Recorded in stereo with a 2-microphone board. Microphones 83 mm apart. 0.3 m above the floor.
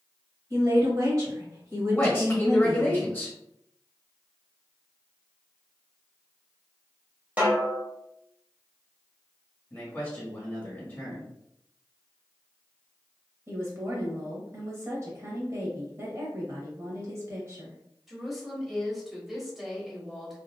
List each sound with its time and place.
0.5 s a woman speaking: 40° right (ahead or behind), 1.8 m
1.9 s a man speaking: 25° left (ahead or behind), 1.1 m
7.4 s a snare drum: 20° right (ahead or behind), 1.3 m
9.7 s a man speaking: 20° left (ahead or behind), 1.5 m
13.5 s a woman speaking: 35° right (ahead or behind), 1.0 m
18.1 s a woman speaking: 5° right (ahead or behind), 1.0 m